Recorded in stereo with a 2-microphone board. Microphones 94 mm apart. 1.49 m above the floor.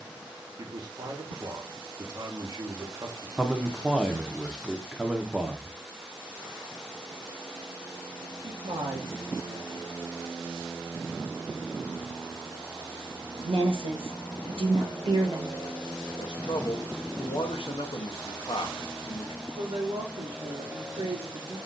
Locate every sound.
0.6 s a man speaking: 45° right (ahead or behind), 0.7 m
3.4 s a man speaking: 5° right (ahead or behind), 0.5 m
8.4 s a man speaking: 60° right (ahead or behind), 0.6 m
13.4 s a woman speaking: 70° right (ahead or behind), 0.8 m
16.2 s a man speaking: 60° left (ahead or behind), 0.6 m
19.6 s a woman speaking: 70° right (ahead or behind), 0.7 m